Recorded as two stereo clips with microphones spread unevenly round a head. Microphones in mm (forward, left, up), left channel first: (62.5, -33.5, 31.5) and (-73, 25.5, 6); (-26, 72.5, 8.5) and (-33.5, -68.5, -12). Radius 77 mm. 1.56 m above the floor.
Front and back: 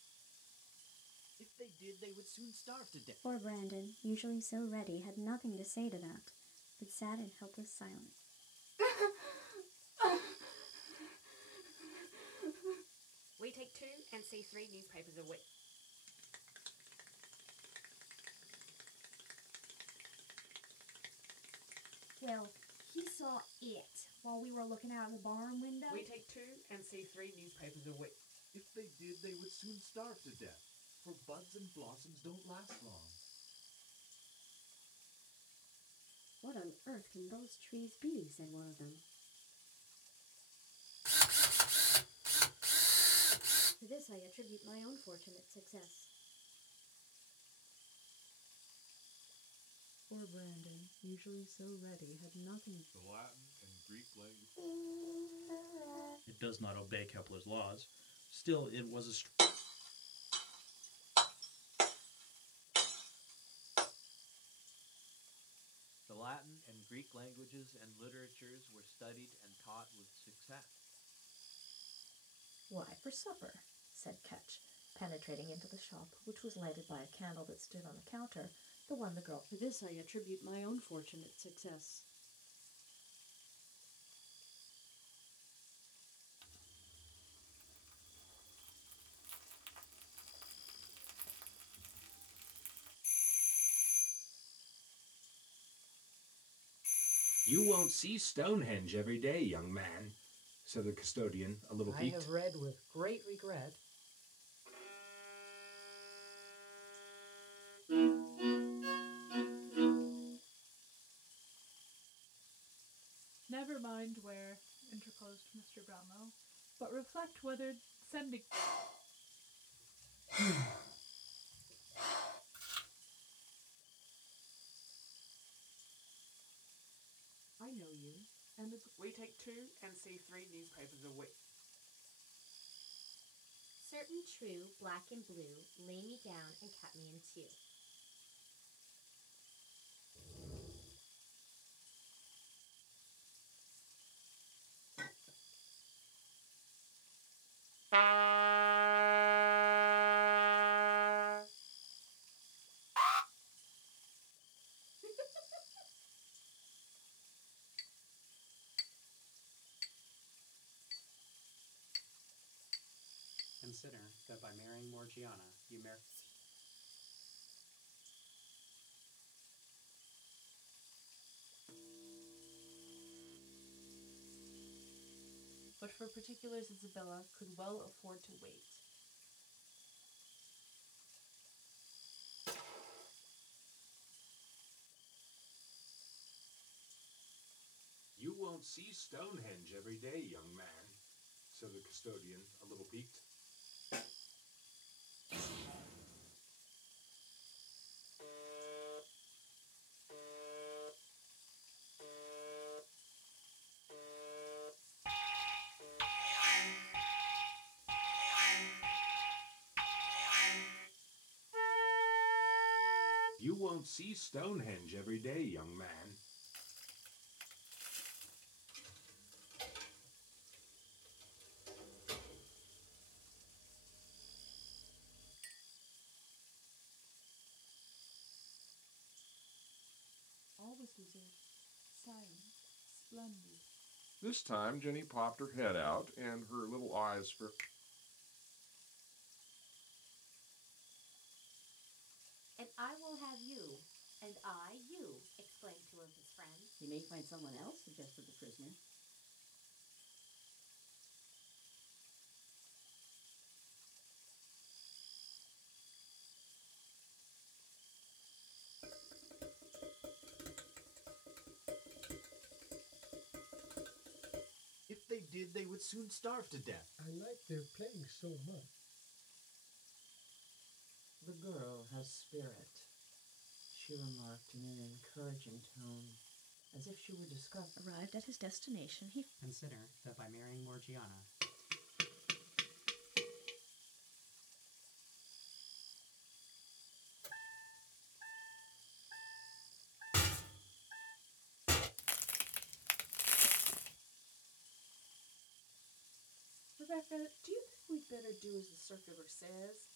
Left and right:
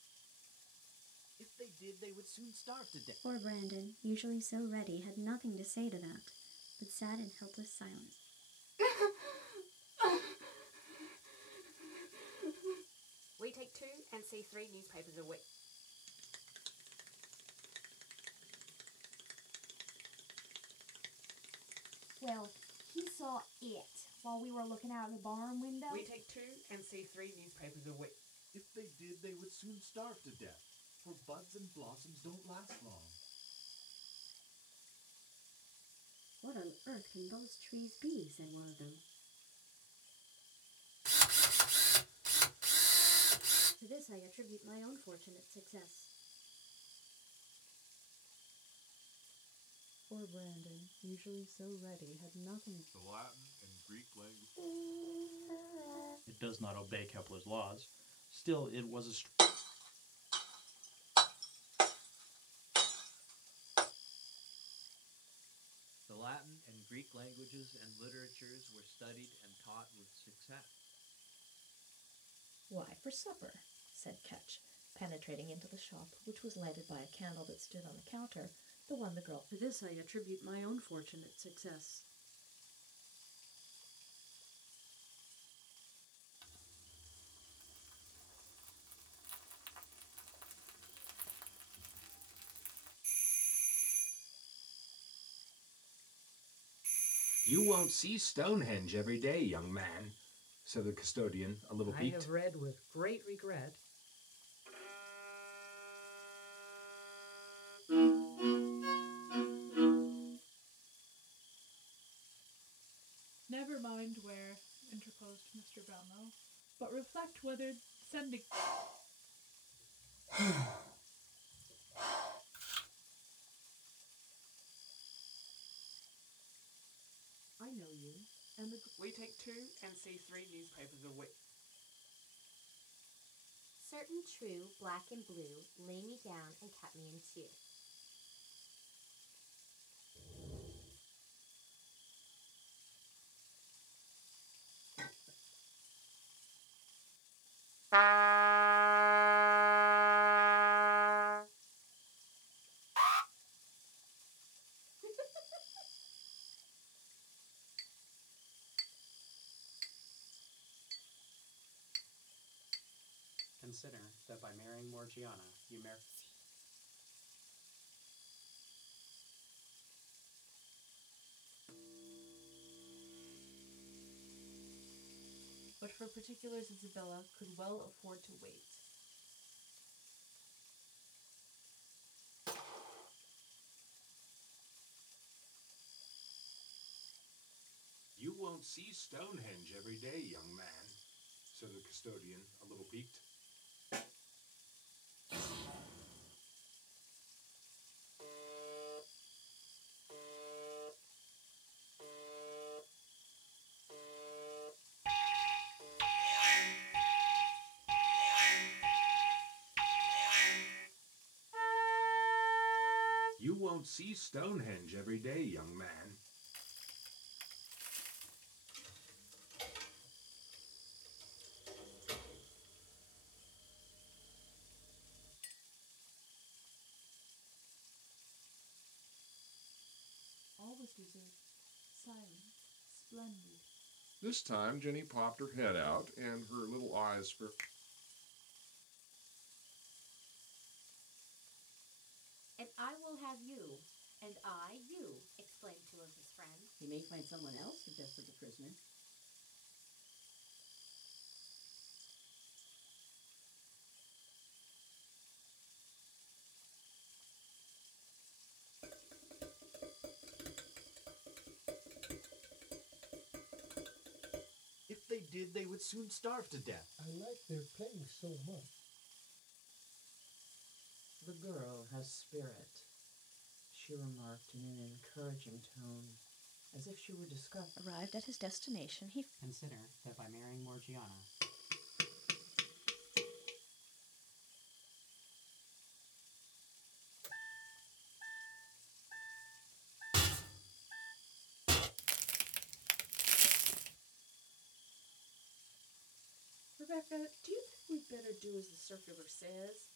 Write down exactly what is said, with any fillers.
If they did, they would soon starve to death. Poor Brandon, usually so ready, had nothing to say to that, but sat in helpless silence. We take two and see three newspapers a week. Well, he saw it while we were looking out of the barn window. We take two and see three newspapers a week. If they did, they would soon starve to death, for buds and blossoms don't last long. What on earth can those trees be, said one of them. To this I attribute my own fortunate success. Poor Brandon, usually so ready, had nothing. The Latin and Greek language. It does not obey Kepler's laws. Still, it was a... St- the Latin and Greek languages and literatures were studied and taught with success. Why, for supper, said Ketch, penetrating into the shop, which was lighted by a candle that stood on the counter, the one the girl... To this I attribute my own fortunate success. You won't see Stonehenge every day, young man, said the custodian, a little piqued. I have read with great regret. Never mind where, interposed Mister Brownlow, but reflect whether sending... I know you, and the... We take two and see three newspapers a week. Certain true, black and blue, lay me down and cut me in two. Consider that by marrying Morgiana, you marry... But for particulars, Isabella could well afford to wait. You won't see Stonehenge every day, young man, said the custodian, a little piqued. You won't see Stonehenge every day, young man. All was deserted, silent, splendid. This time Jenny popped her head out, and her little eyes for. And I will have you, and I you, exclaimed two of his friends. He may find someone else, suggested the prisoner. If they did, they would soon starve to death. I like their playing so much. The girl has spirit, she remarked in an encouraging tone, as if she were discussing. Arrived at his destination, he... Consider that by marrying Morgiana... Rebecca, do you think we'd better do as the circular says?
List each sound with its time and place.
1.4 s a man speaking: 150° right, 1.8 m
3.2 s a woman speaking: 95° right, 0.9 m
8.8 s a gasp: 125° right, 1.8 m
13.4 s a woman speaking: 160° right, 1.2 m
16.1 s a finger snap: 120° right, 0.8 m
22.2 s a woman speaking: straight ahead, 0.7 m
25.9 s a woman speaking: 60° right, 1.0 m
28.5 s a man speaking: 140° right, 1.4 m
32.7 s a snare drum: 115° right, 2 m
36.4 s a woman speaking: 70° right, 0.9 m
41.0 s a drill: 130° right, 2.5 m
43.8 s a woman speaking: 90° right, 1.2 m
50.1 s a woman speaking: 10° right, 0.6 m
52.9 s a man speaking: 165° right, 1.7 m
54.6 s singing: 30° left, 0.5 m
56.3 s a man speaking: 5° right, 0.8 m
59.4 s hammering: 150° right, 1.4 m
66.1 s a man speaking: 100° right, 0.8 m
72.7 s a woman speaking: 130° right, 1.1 m
79.5 s a woman speaking: 70° right, 0.9 m
86.4 s crumpling: 150° right, 1.2 m
93.0 s a doorbell: 70° right, 0.7 m
97.5 s a man speaking: 155° right, 2 m
101.9 s a man speaking: 100° left, 0.7 m
104.7 s a violin: 130° right, 2.5 m
107.9 s a violin: 165° right, 1.8 m
113.5 s a woman speaking: 125° right, 1.1 m
118.5 s breathing: 15° right, 0.9 m
122.5 s chewing: 140° right, 2.5 m
127.6 s a woman speaking: 160° right, 2 m
129.0 s a woman speaking: 125° right, 1.6 m
133.8 s a woman speaking: 160° right, 1.1 m
140.2 s a whoosh: 130° right, 2.5 m
145.0 s a clink: 105° right, 2 m
147.9 s a trumpet: 160° right, 0.7 m
153.0 s an alarm: 115° right, 1.5 m
155.0 s a giggle: 155° right, 0.9 m
157.8 s a clink: 55° right, 1.0 m
163.6 s a man speaking: 155° right, 1.7 m
166.1 s whispering: 135° right, 1.2 m
171.7 s a microwave: 130° right, 1.6 m
175.8 s a woman speaking: 110° right, 1.8 m
182.5 s a gunshot: 150° right, 1.3 m
188.2 s a man speaking: 135° right, 2 m
193.9 s a snare drum: 55° right, 1.0 m
195.3 s an explosion: 150° right, 0.9 m
198.2 s a buzzer: 35° right, 0.9 m
205.1 s an alarm: 125° right, 1.8 m
211.5 s a flute: 165° right, 1.6 m
213.4 s a man speaking: 85° right, 0.9 m
216.4 s a crack: 115° right, 2.5 m
218.7 s a dropped coin: 140° right, 2.5 m
225.4 s a clink: 115° left, 0.9 m
230.6 s a woman speaking: 125° right, 1.5 m
234.2 s a man speaking: 105° right, 0.9 m
237.6 s a finger snap: 165° right, 0.7 m
242.6 s a woman speaking: 125° right, 1.6 m
246.8 s a woman speaking: 115° right, 1.1 m
258.8 s dishes clattering: 145° right, 2.5 m
264.9 s a man speaking: 140° right, 1.9 m
267.0 s a man speaking: 30° right, 1.0 m
271.2 s a woman speaking: 140° right, 1.9 m
277.8 s a woman speaking: 175° left, 0.5 m
279.4 s a man speaking: 20° right, 1.1 m
281.4 s tapping: 55° left, 0.8 m
287.2 s a chime: 135° right, 2.5 m
290.1 s a rattle: 70° right, 1.5 m
292.0 s a crack: 105° right, 0.5 m
296.8 s a woman speaking: 130° right, 1.9 m